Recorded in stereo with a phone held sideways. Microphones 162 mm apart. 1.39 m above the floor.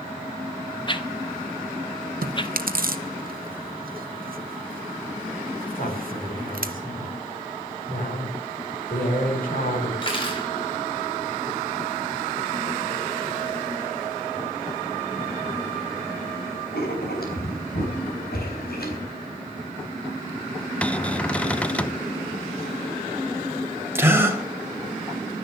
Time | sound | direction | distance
0.9 | a whoosh | 30° left (ahead or behind) | 0.9 m
2.2 | chewing | 65° right (ahead or behind) | 0.9 m
5.8 | a woman speaking | 65° left (ahead or behind) | 5.5 m
10.0 | cutlery clinking | 35° left (ahead or behind) | 3 m
16.7 | writing | 80° left | 4.5 m
20.8 | a cupboard door | 10° left (ahead or behind) | 0.6 m
23.9 | a gasp | 15° right (ahead or behind) | 2.5 m